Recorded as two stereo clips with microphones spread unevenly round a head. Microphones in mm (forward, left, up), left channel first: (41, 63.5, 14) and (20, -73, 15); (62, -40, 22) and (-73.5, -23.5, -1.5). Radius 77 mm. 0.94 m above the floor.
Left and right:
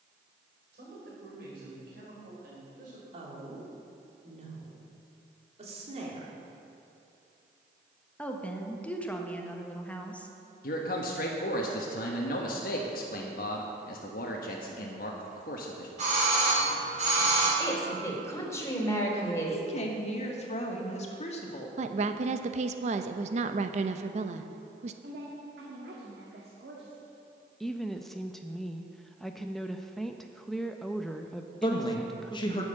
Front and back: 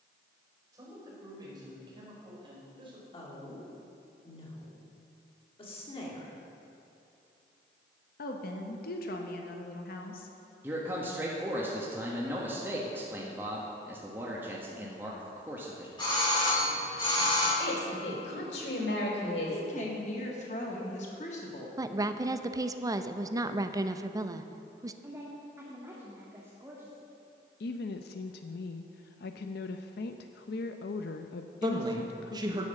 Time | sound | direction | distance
0.7 | a man speaking | 120° right | 5 m
3.1 | a woman speaking | 60° right | 3 m
8.2 | a woman speaking | straight ahead | 1.4 m
10.6 | a man speaking | 100° left | 1.2 m
16.0 | a doorbell | 65° right | 4.5 m
17.6 | a woman speaking | 10° left | 3 m
19.5 | a woman speaking | 40° left | 1.9 m
21.8 | a woman speaking | 130° right | 0.7 m
25.0 | a woman speaking | 115° right | 1.8 m
27.6 | a woman speaking | 5° right | 0.6 m
31.6 | a man speaking | 130° left | 1.2 m